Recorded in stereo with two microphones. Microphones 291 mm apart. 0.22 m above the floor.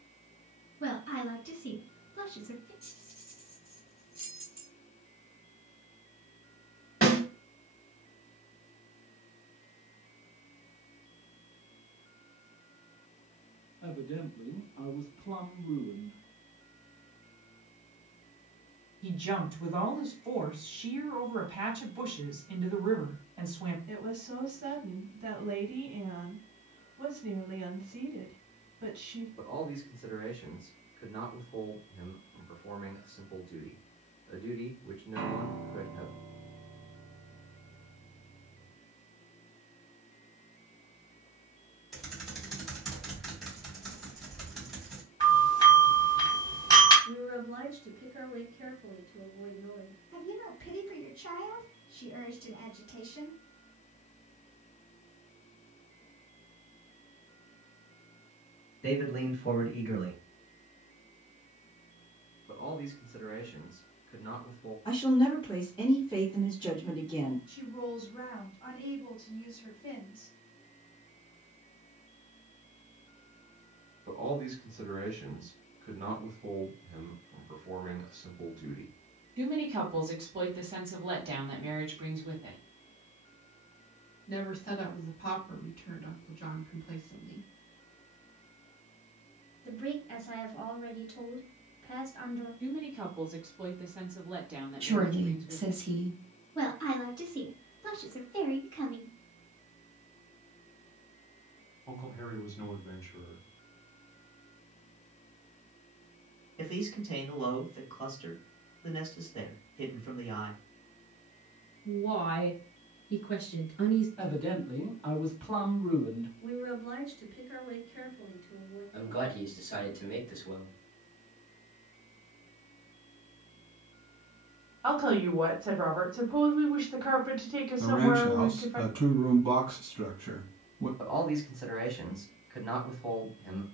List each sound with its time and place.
0.8 s a woman speaking: 40° left (ahead or behind), 1.9 m
2.8 s keys jangling: 30° right (ahead or behind), 1.4 m
7.0 s a snare drum: 30° left (ahead or behind), 1.8 m
13.8 s a man speaking: 35° left (ahead or behind), 1.1 m
19.0 s a woman speaking: 15° right (ahead or behind), 1.5 m
23.9 s a woman speaking: 35° right (ahead or behind), 1.4 m
29.4 s a man speaking: 20° left (ahead or behind), 1.6 m
35.1 s a piano: 10° right (ahead or behind), 1.4 m
41.9 s typing on a keyboard: centre (ahead or behind), 1.2 m
45.2 s a doorbell: 15° left (ahead or behind), 1.8 m
47.0 s a woman speaking: 25° right (ahead or behind), 1.8 m
50.1 s a woman speaking: 45° left (ahead or behind), 1.8 m
58.8 s a man speaking: 35° left (ahead or behind), 1.9 m
62.5 s a man speaking: 40° left (ahead or behind), 1.9 m
64.8 s a woman speaking: 15° left (ahead or behind), 1.6 m
67.5 s a woman speaking: 15° left (ahead or behind), 1.1 m
74.1 s a man speaking: 25° right (ahead or behind), 1.5 m
79.4 s a woman speaking: 20° right (ahead or behind), 1.6 m
84.3 s a woman speaking: 30° left (ahead or behind), 1.7 m
89.7 s a woman speaking: 20° left (ahead or behind), 1.1 m
92.6 s a woman speaking: 5° right (ahead or behind), 1.0 m
94.8 s a woman speaking: 20° right (ahead or behind), 1.0 m
96.5 s a woman speaking: 15° left (ahead or behind), 1.2 m
101.9 s a man speaking: 10° left (ahead or behind), 1.0 m
106.6 s a man speaking: 20° left (ahead or behind), 1.6 m
111.8 s a woman speaking: 35° left (ahead or behind), 1.1 m
114.2 s a man speaking: 5° left (ahead or behind), 1.7 m
116.4 s a woman speaking: 30° left (ahead or behind), 2.0 m
118.9 s a man speaking: 30° left (ahead or behind), 1.5 m
124.8 s a woman speaking: 15° right (ahead or behind), 1.0 m
127.8 s a man speaking: 15° right (ahead or behind), 1.4 m
131.0 s a man speaking: centre (ahead or behind), 1.1 m